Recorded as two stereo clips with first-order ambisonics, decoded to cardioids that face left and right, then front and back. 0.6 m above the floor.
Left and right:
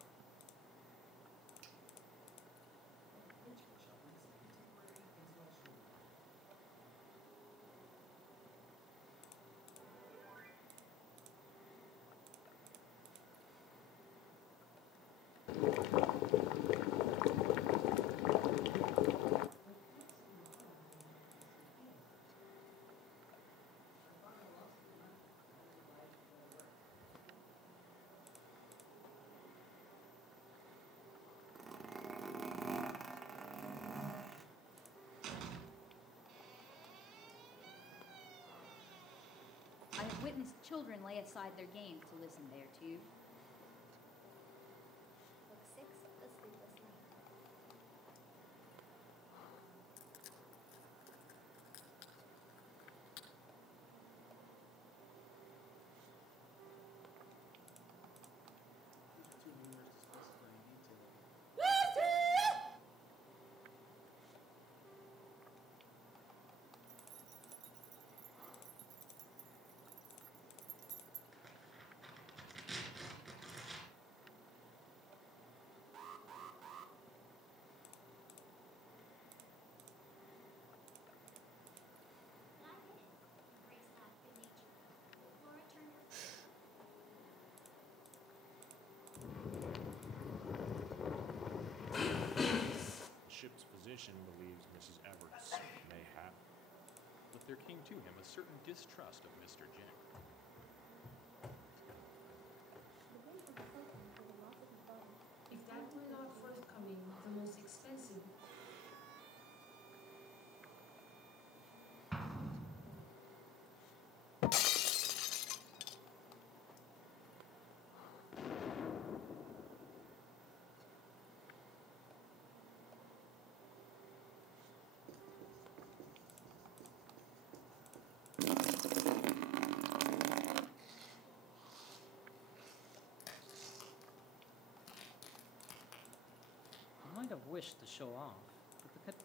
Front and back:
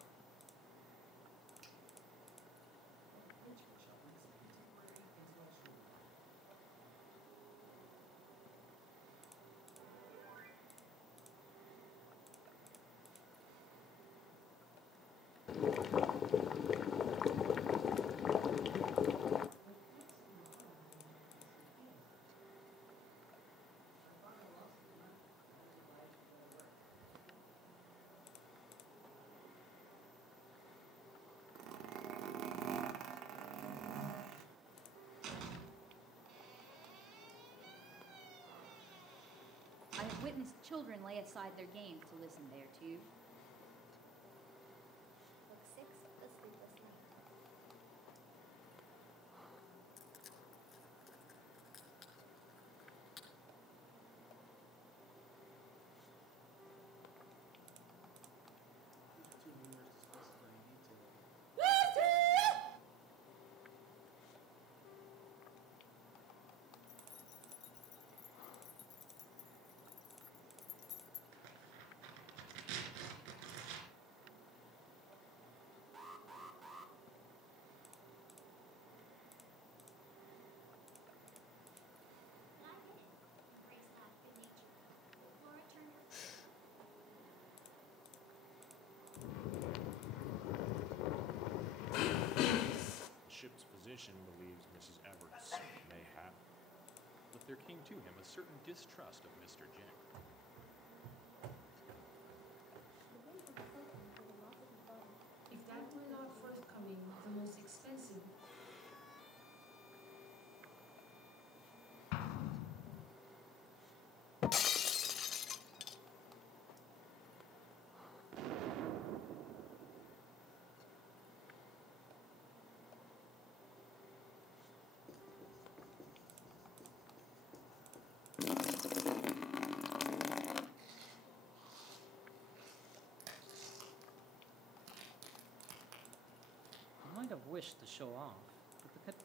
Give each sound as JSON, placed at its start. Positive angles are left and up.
{"t": 1.6, "sound": "a finger snap", "azimuth_deg": -110, "distance_m": 2.5}
{"t": 3.1, "sound": "a man speaking", "azimuth_deg": -175, "distance_m": 7.0}
{"t": 9.8, "sound": "a piano", "azimuth_deg": -160, "distance_m": 2.0}
{"t": 15.5, "sound": "boiling", "azimuth_deg": 65, "distance_m": 0.6}
{"t": 19.6, "sound": "a woman speaking", "azimuth_deg": -175, "distance_m": 7.5}
{"t": 24.0, "sound": "a man speaking", "azimuth_deg": 145, "distance_m": 7.0}
{"t": 26.9, "sound": "whispering", "azimuth_deg": 155, "distance_m": 9.0}
{"t": 31.6, "sound": "a zipper", "azimuth_deg": -160, "distance_m": 1.6}
{"t": 35.2, "sound": "a door slam", "azimuth_deg": -135, "distance_m": 3.5}
{"t": 40.0, "sound": "a woman speaking", "azimuth_deg": 135, "distance_m": 1.2}
{"t": 45.5, "sound": "a woman speaking", "azimuth_deg": -175, "distance_m": 3.0}
{"t": 50.0, "sound": "crushing", "azimuth_deg": 75, "distance_m": 4.5}
{"t": 59.1, "sound": "a man speaking", "azimuth_deg": 110, "distance_m": 6.5}
{"t": 61.6, "sound": "a scream", "azimuth_deg": -165, "distance_m": 1.4}
{"t": 66.9, "sound": "keys jangling", "azimuth_deg": -45, "distance_m": 1.5}
{"t": 71.3, "sound": "tearing paper", "azimuth_deg": -170, "distance_m": 3.5}
{"t": 75.9, "sound": "an alarm", "azimuth_deg": -115, "distance_m": 1.8}
{"t": 82.6, "sound": "a woman speaking", "azimuth_deg": -175, "distance_m": 5.5}
{"t": 86.1, "sound": "breathing", "azimuth_deg": -60, "distance_m": 1.5}
{"t": 89.2, "sound": "snoring", "azimuth_deg": 25, "distance_m": 0.8}
{"t": 91.9, "sound": "throat clearing", "azimuth_deg": 20, "distance_m": 2.0}
{"t": 93.2, "sound": "a man speaking", "azimuth_deg": -100, "distance_m": 1.0}
{"t": 95.3, "sound": "a sneeze", "azimuth_deg": 70, "distance_m": 3.5}
{"t": 97.3, "sound": "a man speaking", "azimuth_deg": 90, "distance_m": 0.9}
{"t": 100.1, "sound": "running footsteps", "azimuth_deg": 160, "distance_m": 2.0}
{"t": 103.1, "sound": "a woman speaking", "azimuth_deg": -95, "distance_m": 3.0}
{"t": 105.5, "sound": "a woman speaking", "azimuth_deg": 135, "distance_m": 8.5}
{"t": 108.4, "sound": "a violin", "azimuth_deg": -90, "distance_m": 3.5}
{"t": 112.1, "sound": "an explosion", "azimuth_deg": -5, "distance_m": 1.7}
{"t": 114.4, "sound": "breaking glass", "azimuth_deg": 60, "distance_m": 0.7}
{"t": 118.3, "sound": "an explosion", "azimuth_deg": 150, "distance_m": 0.7}
{"t": 125.1, "sound": "writing", "azimuth_deg": -95, "distance_m": 5.5}
{"t": 128.4, "sound": "a splash", "azimuth_deg": -75, "distance_m": 0.6}
{"t": 130.8, "sound": "chewing", "azimuth_deg": -155, "distance_m": 9.0}
{"t": 133.2, "sound": "a crack", "azimuth_deg": 145, "distance_m": 5.0}
{"t": 137.0, "sound": "a man speaking", "azimuth_deg": 145, "distance_m": 0.7}